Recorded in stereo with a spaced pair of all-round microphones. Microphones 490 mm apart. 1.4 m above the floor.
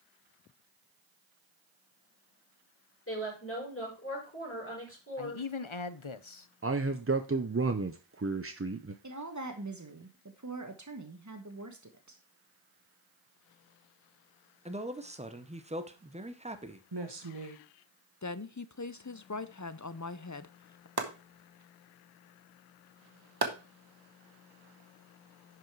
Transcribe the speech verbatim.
They left no nook or corner unexplored. I even add this. I have got the run of Queer Street. In all that misery, the poor attorney had the worst of it. And all of a sudden he felt very happy. Bless me. Then he placed his right hand on my head.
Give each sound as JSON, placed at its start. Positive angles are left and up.
{"t": 3.1, "sound": "a woman speaking", "side_deg": 25, "distance_m": 5.5}
{"t": 5.2, "sound": "a man speaking", "side_deg": 70, "distance_m": 0.8}
{"t": 6.6, "sound": "a man speaking", "side_deg": -30, "distance_m": 0.6}
{"t": 9.0, "sound": "a woman speaking", "side_deg": -35, "distance_m": 1.1}
{"t": 14.7, "sound": "a man speaking", "side_deg": -15, "distance_m": 0.9}
{"t": 16.9, "sound": "a woman speaking", "side_deg": -60, "distance_m": 1.4}
{"t": 18.2, "sound": "a woman speaking", "side_deg": 35, "distance_m": 0.6}
{"t": 21.0, "sound": "chopping", "side_deg": -50, "distance_m": 1.3}